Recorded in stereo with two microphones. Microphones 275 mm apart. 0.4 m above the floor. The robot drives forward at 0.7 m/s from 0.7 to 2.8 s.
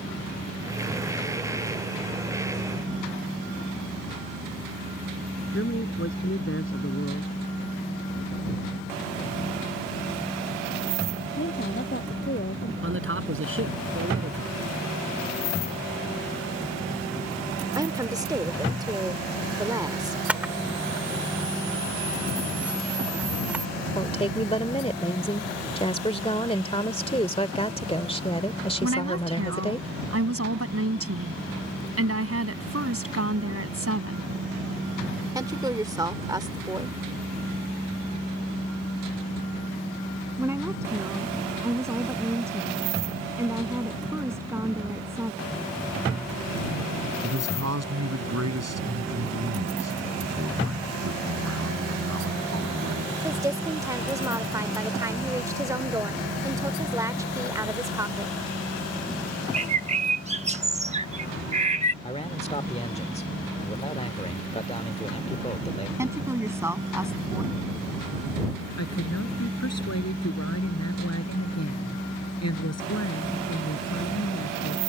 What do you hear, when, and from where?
5.5 s a man speaking: 50° left (ahead or behind)
11.4 s a woman speaking: 40° left (ahead or behind)
12.8 s a man speaking: 50° right (ahead or behind)
17.8 s a woman speaking: 15° right (ahead or behind)
20.3 s a camera shutter: 5° right (ahead or behind)
23.9 s a woman speaking: 20° left (ahead or behind)
28.8 s a woman speaking: 55° right (ahead or behind)
35.4 s a woman speaking: 15° right (ahead or behind)
40.4 s a woman speaking: 10° right (ahead or behind)
47.2 s a man speaking: 65° right (ahead or behind)
53.2 s a woman speaking: 10° right (ahead or behind)
59.5 s a bird: 25° right (ahead or behind)
62.0 s a man speaking: 20° left (ahead or behind)
66.0 s a woman speaking: 10° right (ahead or behind)
68.8 s a woman speaking: 65° left (ahead or behind)